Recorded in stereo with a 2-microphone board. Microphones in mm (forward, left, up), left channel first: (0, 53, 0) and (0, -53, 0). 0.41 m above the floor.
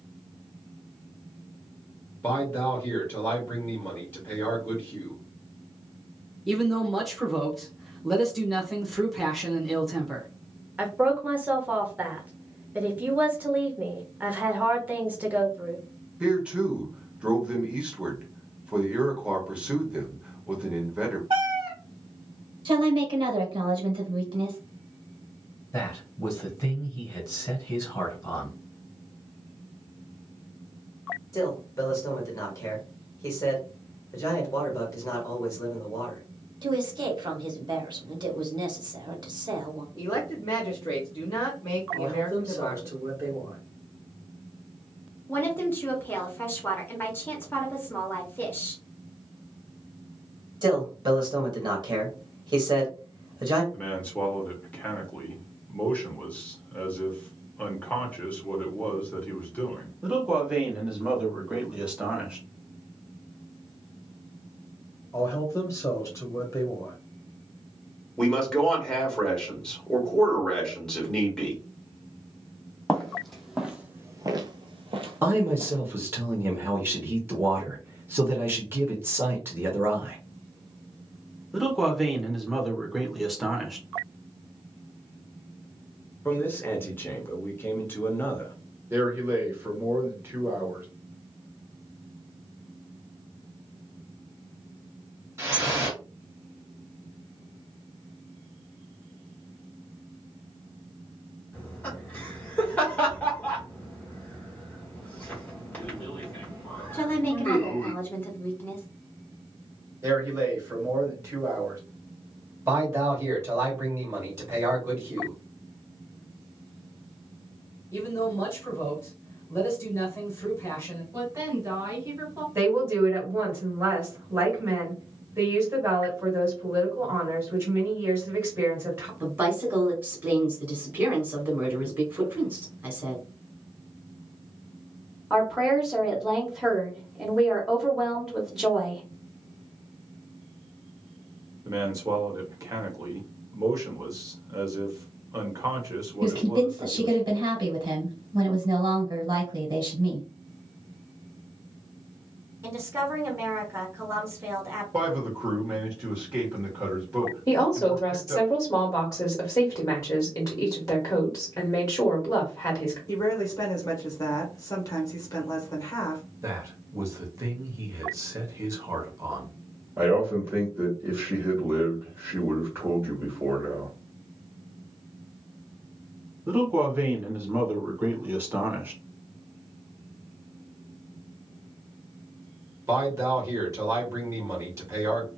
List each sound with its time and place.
2.2 s a man speaking: 20° left (ahead or behind), 1.0 m
6.5 s a man speaking: centre (ahead or behind), 0.8 m
10.8 s a woman speaking: 15° right (ahead or behind), 0.8 m
16.2 s a man speaking: 10° right (ahead or behind), 1.0 m
21.3 s a cat meowing: 65° right (ahead or behind), 1.4 m
22.6 s a woman speaking: 55° right (ahead or behind), 1.3 m
25.7 s a man speaking: 30° left (ahead or behind), 1.7 m
31.3 s a man speaking: 35° left (ahead or behind), 1.4 m
36.6 s a woman speaking: 45° right (ahead or behind), 1.0 m
40.0 s a man speaking: 35° left (ahead or behind), 1.3 m
41.9 s a man speaking: 30° right (ahead or behind), 1.4 m
45.3 s a woman speaking: 20° left (ahead or behind), 1.1 m
50.6 s a man speaking: 50° right (ahead or behind), 1.4 m
53.7 s a man speaking: 15° left (ahead or behind), 1.1 m
60.0 s a man speaking: 10° right (ahead or behind), 1.3 m
65.1 s a man speaking: 30° left (ahead or behind), 1.5 m
68.2 s a man speaking: 5° left (ahead or behind), 1.5 m
72.9 s footsteps: 10° left (ahead or behind), 1.2 m; by 75.8 s 55° right (ahead or behind), 1.1 m
75.2 s a man speaking: 25° right (ahead or behind), 1.0 m
81.5 s a man speaking: centre (ahead or behind), 0.8 m
86.2 s a man speaking: 20° left (ahead or behind), 0.8 m
88.9 s a man speaking: 25° right (ahead or behind), 1.2 m
95.4 s dripping: 25° right (ahead or behind), 1.5 m
101.5 s laughter: 15° left (ahead or behind), 1.5 m
106.9 s a woman speaking: 20° left (ahead or behind), 0.9 m
110.0 s a man speaking: 30° right (ahead or behind), 1.8 m
112.7 s a man speaking: 25° right (ahead or behind), 1.9 m
117.9 s a man speaking: 25° left (ahead or behind), 1.6 m
121.1 s a woman speaking: 30° right (ahead or behind), 1.9 m
122.5 s a woman speaking: 25° right (ahead or behind), 1.9 m
129.2 s a woman speaking: 20° right (ahead or behind), 1.7 m
135.3 s a woman speaking: 5° right (ahead or behind), 1.0 m
141.7 s a man speaking: 35° right (ahead or behind), 1.0 m
146.2 s a woman speaking: 50° right (ahead or behind), 1.7 m
152.6 s a woman speaking: 25° right (ahead or behind), 1.1 m
154.9 s a man speaking: 25° right (ahead or behind), 1.2 m
157.5 s a woman speaking: 35° left (ahead or behind), 1.1 m
163.1 s a woman speaking: 35° left (ahead or behind), 1.1 m
166.4 s a man speaking: 30° right (ahead or behind), 1.0 m
170.0 s a man speaking: 25° right (ahead or behind), 1.3 m
176.5 s a man speaking: 20° right (ahead or behind), 0.9 m
182.9 s a man speaking: 30° right (ahead or behind), 1.3 m